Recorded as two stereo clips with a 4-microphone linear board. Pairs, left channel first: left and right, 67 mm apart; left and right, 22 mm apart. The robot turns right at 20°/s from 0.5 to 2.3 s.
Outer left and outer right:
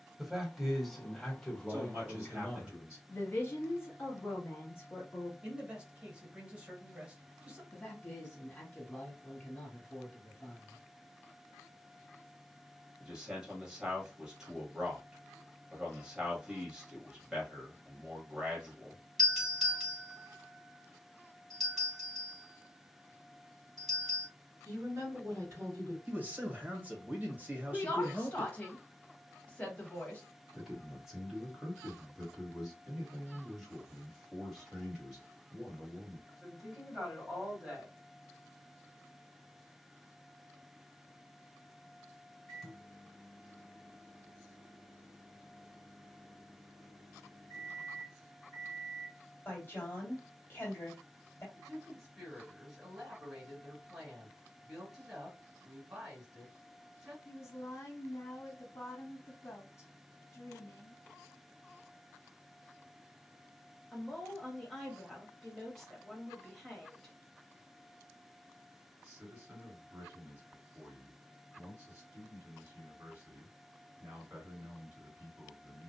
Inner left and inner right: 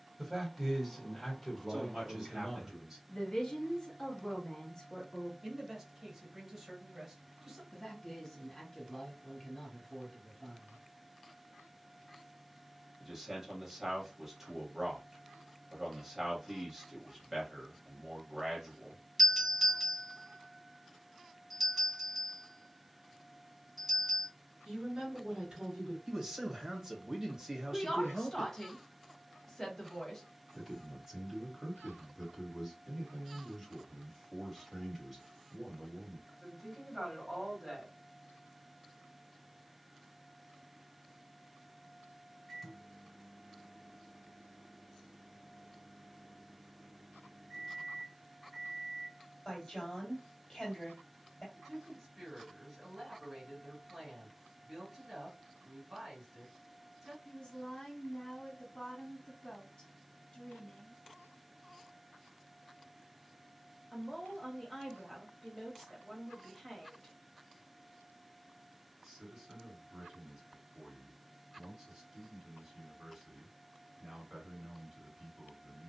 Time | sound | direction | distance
0.2 | a man speaking | 5° right | 1.1 m
1.7 | a man speaking | 25° right (ahead or behind) | 1.7 m
3.1 | a woman speaking | 35° left (ahead or behind) | 1.5 m
5.4 | a man speaking | 15° right (ahead or behind) | 1.1 m
7.7 | a man speaking | 20° left (ahead or behind) | 1.5 m
13.0 | a man speaking | 10° right (ahead or behind) | 1.1 m
19.2 | a doorbell | centre (ahead or behind) | 2.0 m
24.6 | a woman speaking | 40° right (ahead or behind) | 1.8 m
26.1 | a man speaking | 25° right (ahead or behind) | 0.9 m
27.7 | a woman speaking | 25° left (ahead or behind) | 1.3 m
30.5 | a man speaking | 5° right (ahead or behind) | 1.4 m
36.3 | a woman speaking | 10° right (ahead or behind) | 1.9 m
42.5 | a microwave | 10° left (ahead or behind) | 0.9 m
49.5 | a woman speaking | 30° left (ahead or behind) | 1.6 m
51.5 | a woman speaking | 10° right (ahead or behind) | 2 m
57.2 | a woman speaking | 45° left (ahead or behind) | 1.6 m
63.9 | a woman speaking | 5° left (ahead or behind) | 1.0 m
69.0 | a man speaking | 25° right (ahead or behind) | 1.9 m